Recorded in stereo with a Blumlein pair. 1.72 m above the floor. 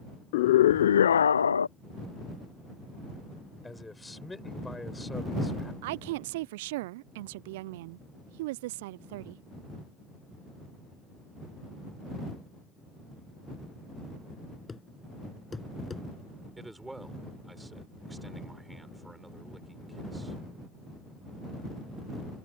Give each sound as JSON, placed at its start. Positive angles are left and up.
{"t": 0.3, "sound": "a scream", "azimuth_deg": 50}
{"t": 3.6, "sound": "a man speaking", "azimuth_deg": 5}
{"t": 5.8, "sound": "a woman speaking", "azimuth_deg": -50}
{"t": 14.7, "sound": "a thud", "azimuth_deg": 10}
{"t": 16.6, "sound": "a man speaking", "azimuth_deg": -5}